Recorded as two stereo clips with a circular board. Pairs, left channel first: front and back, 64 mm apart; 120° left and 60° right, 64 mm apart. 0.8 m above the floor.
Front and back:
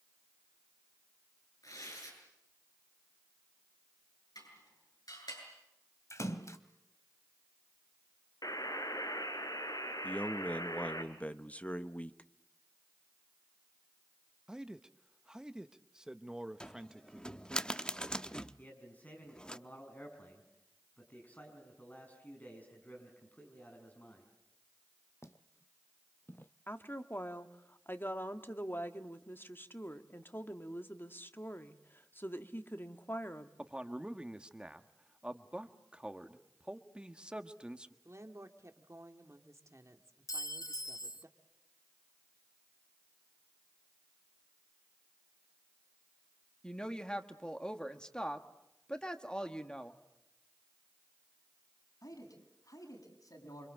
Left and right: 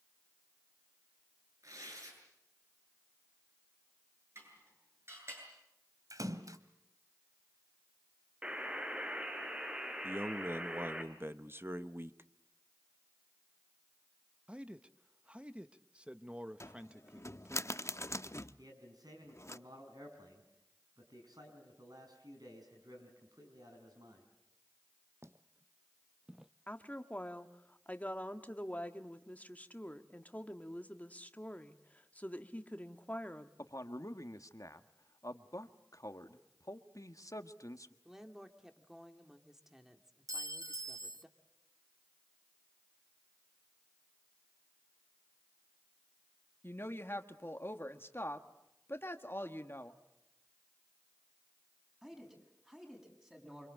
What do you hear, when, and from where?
1.6 s tearing paper: 25° right, 8.5 m
4.3 s dishes clattering: 10° right, 8.5 m
6.1 s a splash: 35° right, 1.6 m
8.4 s a buzzer: 10° left, 2 m
10.0 s a man speaking: 55° right, 0.9 m
14.5 s a man speaking: 115° right, 0.9 m
16.6 s a cupboard door: 75° left, 0.7 m
18.6 s a man speaking: 65° right, 6.5 m
25.2 s footsteps: 30° right, 1.3 m; by 26.5 s 20° left, 0.9 m
26.7 s a woman speaking: 55° left, 1.5 m
33.6 s a man speaking: 110° left, 1.5 m
38.0 s a woman speaking: 145° right, 2 m
40.3 s a clink: 30° right, 0.8 m
46.6 s a woman speaking: 75° left, 1.6 m
52.0 s a man speaking: 20° left, 6.5 m